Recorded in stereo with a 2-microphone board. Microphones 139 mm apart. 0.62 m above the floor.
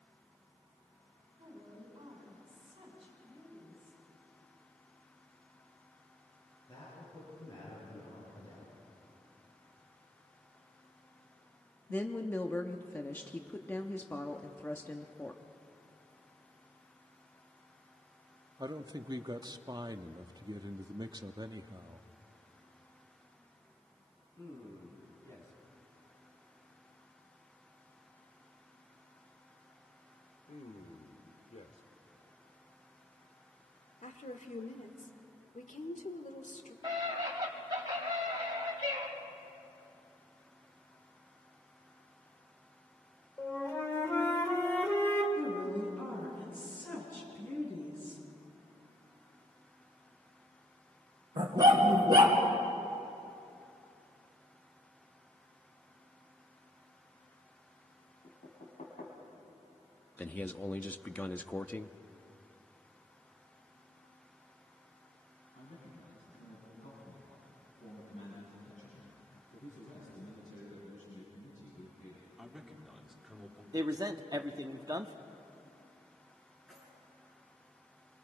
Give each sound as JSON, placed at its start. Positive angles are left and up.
{"t": 1.4, "sound": "a woman speaking", "side_deg": -40, "distance_m": 5.5}
{"t": 6.7, "sound": "a man speaking", "side_deg": 35, "distance_m": 10.0}
{"t": 11.9, "sound": "a woman speaking", "side_deg": 15, "distance_m": 0.8}
{"t": 18.6, "sound": "a man speaking", "side_deg": -30, "distance_m": 0.6}
{"t": 24.4, "sound": "a man speaking", "side_deg": 20, "distance_m": 4.0}
{"t": 30.5, "sound": "a man speaking", "side_deg": 60, "distance_m": 1.6}
{"t": 34.0, "sound": "a woman speaking", "side_deg": 70, "distance_m": 1.3}
{"t": 36.8, "sound": "a scream", "side_deg": -30, "distance_m": 4.5}
{"t": 43.4, "sound": "a flute", "side_deg": 20, "distance_m": 2.0}
{"t": 45.4, "sound": "a woman speaking", "side_deg": 15, "distance_m": 6.5}
{"t": 51.4, "sound": "a dog barking", "side_deg": -35, "distance_m": 2.5}
{"t": 58.2, "sound": "knocking", "side_deg": 80, "distance_m": 3.5}
{"t": 60.2, "sound": "a man speaking", "side_deg": 15, "distance_m": 0.5}
{"t": 65.5, "sound": "a man speaking", "side_deg": 80, "distance_m": 6.0}
{"t": 72.4, "sound": "a man speaking", "side_deg": -5, "distance_m": 1.9}
{"t": 73.7, "sound": "a man speaking", "side_deg": -30, "distance_m": 0.8}
{"t": 76.7, "sound": "keys jangling", "side_deg": 0, "distance_m": 6.5}